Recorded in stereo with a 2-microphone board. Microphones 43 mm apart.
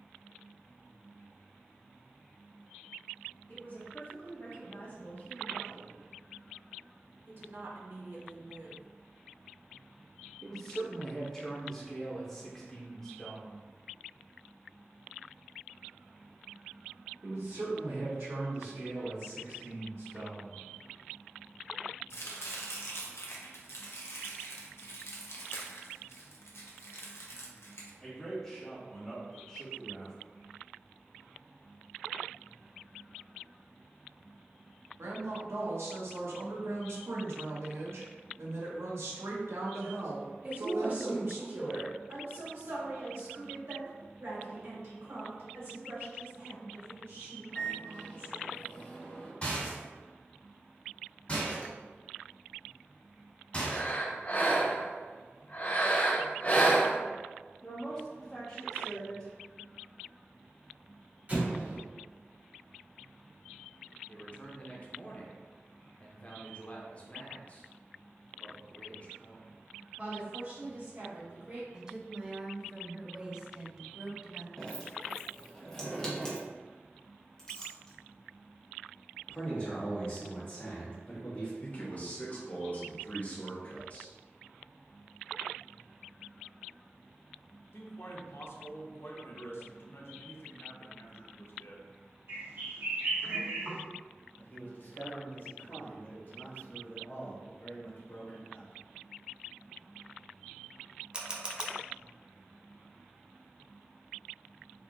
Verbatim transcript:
It was a perfectly recognizable human body. It did not immediately move. It would certainly have turned the scale at sixteen stone. It would certainly have turned the scale at sixteen stone. A great shout went up that shook the raft. Grandma Doll says there's underground springs around the edge, and that it runs straight down to hell. If so that seems secure. I'm so sorry I scooted that ratty anti-cropped as he brushed his hand over his shoe on his eyes. While I fortunately discovered the greatly took my arm from her waist and groped about. Partings are always somewhat sad, but it will be. I think it was six bullets and three sword cuts. It seemed quite impossible, quite interesting to imagine anything happened after he was dead. He was discovering his economy that was not smooth at all, but very much broken up.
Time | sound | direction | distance
3.5 | a woman speaking | 50° left (ahead or behind) | 1.6 m
7.3 | a woman speaking | 50° right (ahead or behind) | 0.8 m
10.4 | a man speaking | 10° left (ahead or behind) | 0.7 m
17.2 | a man speaking | 80° right | 1.1 m
22.1 | chopping | 75° left (ahead or behind) | 0.7 m
28.0 | a man speaking | 15° left (ahead or behind) | 1.4 m
35.0 | a woman speaking | 75° right (ahead or behind) | 0.9 m
40.4 | a woman speaking | 40° right (ahead or behind) | 1.5 m
42.1 | a woman speaking | 70° right (ahead or behind) | 1.9 m
47.5 | a microwave | 25° left (ahead or behind) | 1.6 m
49.4 | a rattle | 30° left (ahead or behind) | 1.8 m
53.7 | breathing | 35° left (ahead or behind) | 0.8 m
57.6 | a woman speaking | 20° left (ahead or behind) | 1.0 m
61.3 | an explosion | 40° right (ahead or behind) | 1.2 m
64.1 | a man speaking | 30° left (ahead or behind) | 0.8 m
70.0 | a woman speaking | 45° right (ahead or behind) | 1.8 m
71.7 | a woman speaking | 15° right (ahead or behind) | 0.6 m
74.6 | dripping | 20° left (ahead or behind) | 1.0 m
77.4 | a clink | 15° left (ahead or behind) | 0.9 m
79.3 | a man speaking | 35° left (ahead or behind) | 1.1 m
81.6 | a man speaking | 40° left (ahead or behind) | 1.0 m
87.7 | a man speaking | 60° left (ahead or behind) | 0.7 m
92.3 | a bird | 60° right (ahead or behind) | 1.3 m
94.4 | a man speaking | 55° left (ahead or behind) | 1.2 m
101.1 | a camera shutter | 20° right (ahead or behind) | 0.5 m